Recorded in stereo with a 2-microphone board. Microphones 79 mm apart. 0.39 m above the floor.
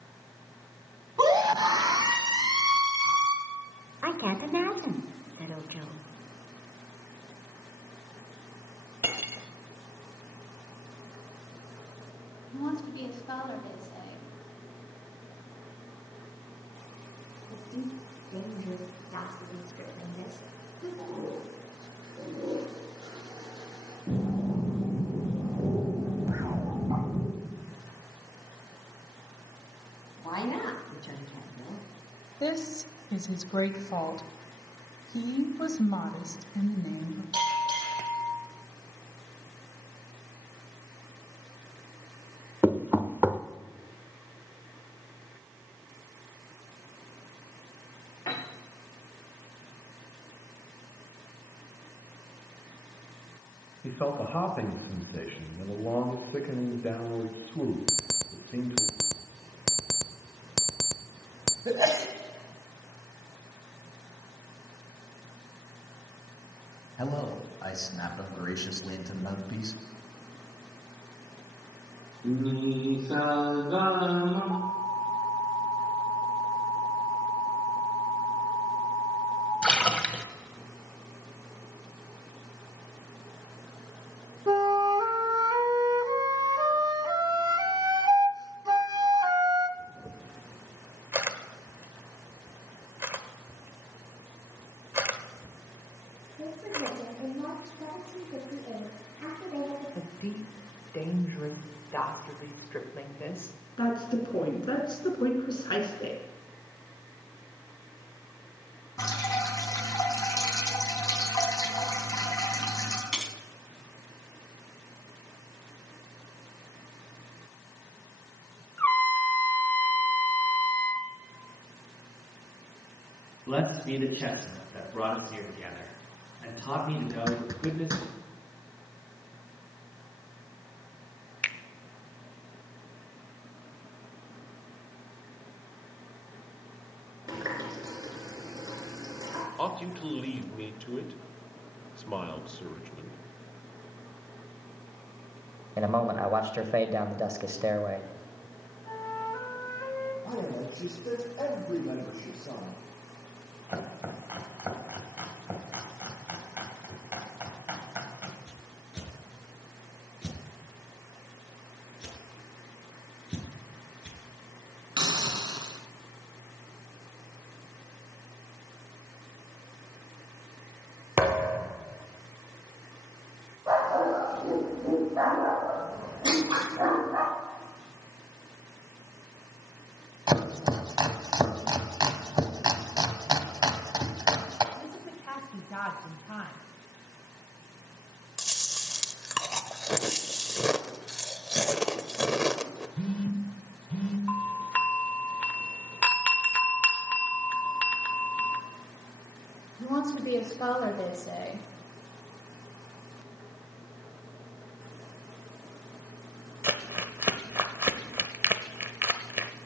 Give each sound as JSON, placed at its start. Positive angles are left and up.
{"t": 1.2, "sound": "a scream", "side_deg": -60, "distance_m": 3.5}
{"t": 4.0, "sound": "a woman speaking", "side_deg": -20, "distance_m": 1.4}
{"t": 9.0, "sound": "cutlery clinking", "side_deg": -30, "distance_m": 1.2}
{"t": 12.5, "sound": "a woman speaking", "side_deg": 65, "distance_m": 3.0}
{"t": 17.5, "sound": "a woman speaking", "side_deg": 55, "distance_m": 5.0}
{"t": 21.0, "sound": "a toilet flushing", "side_deg": -60, "distance_m": 5.5}
{"t": 24.1, "sound": "breathing", "side_deg": -65, "distance_m": 9.0}
{"t": 26.3, "sound": "an explosion", "side_deg": -45, "distance_m": 1.3}
{"t": 30.2, "sound": "a woman speaking", "side_deg": 65, "distance_m": 3.5}
{"t": 32.4, "sound": "a woman speaking", "side_deg": 60, "distance_m": 1.5}
{"t": 37.3, "sound": "a bell", "side_deg": -65, "distance_m": 9.0}
{"t": 42.6, "sound": "knocking", "side_deg": -20, "distance_m": 0.8}
{"t": 48.3, "sound": "a piano", "side_deg": 70, "distance_m": 4.5}
{"t": 53.8, "sound": "a man speaking", "side_deg": 25, "distance_m": 1.8}
{"t": 57.9, "sound": "an alarm clock", "side_deg": 10, "distance_m": 0.5}
{"t": 61.6, "sound": "a sneeze", "side_deg": -55, "distance_m": 3.0}
{"t": 67.0, "sound": "a man speaking", "side_deg": 60, "distance_m": 2.5}
{"t": 72.2, "sound": "singing", "side_deg": -65, "distance_m": 9.5}
{"t": 74.5, "sound": "an alarm", "side_deg": -20, "distance_m": 5.0}
{"t": 79.6, "sound": "a splash", "side_deg": 15, "distance_m": 1.5}
{"t": 84.5, "sound": "a flute", "side_deg": -70, "distance_m": 0.7}
{"t": 89.8, "sound": "a camera shutter", "side_deg": -30, "distance_m": 1.2}
{"t": 96.4, "sound": "a woman speaking", "side_deg": -25, "distance_m": 7.0}
{"t": 100.0, "sound": "a woman speaking", "side_deg": 30, "distance_m": 1.7}
{"t": 103.8, "sound": "a woman speaking", "side_deg": 80, "distance_m": 3.5}
{"t": 109.0, "sound": "dripping", "side_deg": 50, "distance_m": 3.0}
{"t": 113.1, "sound": "keys jangling", "side_deg": -10, "distance_m": 1.8}
{"t": 118.8, "sound": "a trumpet", "side_deg": 25, "distance_m": 1.2}
{"t": 123.5, "sound": "a man speaking", "side_deg": 20, "distance_m": 4.0}
{"t": 127.1, "sound": "a zipper", "side_deg": -50, "distance_m": 1.3}
{"t": 131.4, "sound": "a finger snap", "side_deg": 20, "distance_m": 0.7}
{"t": 137.3, "sound": "a running tap", "side_deg": -55, "distance_m": 4.0}
{"t": 139.6, "sound": "a man speaking", "side_deg": 15, "distance_m": 1.4}
{"t": 145.8, "sound": "a man speaking", "side_deg": -40, "distance_m": 1.7}
{"t": 148.8, "sound": "a flute", "side_deg": 50, "distance_m": 1.4}
{"t": 150.2, "sound": "a man speaking", "side_deg": 75, "distance_m": 7.0}
{"t": 153.7, "sound": "chopping", "side_deg": -30, "distance_m": 2.5}
{"t": 158.5, "sound": "a whoosh", "side_deg": -10, "distance_m": 4.5}
{"t": 165.0, "sound": "a hiss", "side_deg": -75, "distance_m": 1.9}
{"t": 171.2, "sound": "a thud", "side_deg": -25, "distance_m": 4.0}
{"t": 173.7, "sound": "a dog barking", "side_deg": -35, "distance_m": 9.0}
{"t": 176.2, "sound": "scissors", "side_deg": -75, "distance_m": 10.0}
{"t": 180.3, "sound": "chopping", "side_deg": -65, "distance_m": 1.0}
{"t": 184.8, "sound": "a woman speaking", "side_deg": 25, "distance_m": 1.7}
{"t": 188.4, "sound": "chewing", "side_deg": 5, "distance_m": 0.9}
{"t": 193.0, "sound": "a phone buzzing", "side_deg": 15, "distance_m": 1.5}
{"t": 194.3, "sound": "a doorbell", "side_deg": 20, "distance_m": 1.2}
{"t": 199.8, "sound": "a woman speaking", "side_deg": 50, "distance_m": 1.6}
{"t": 206.6, "sound": "crumpling", "side_deg": -30, "distance_m": 1.0}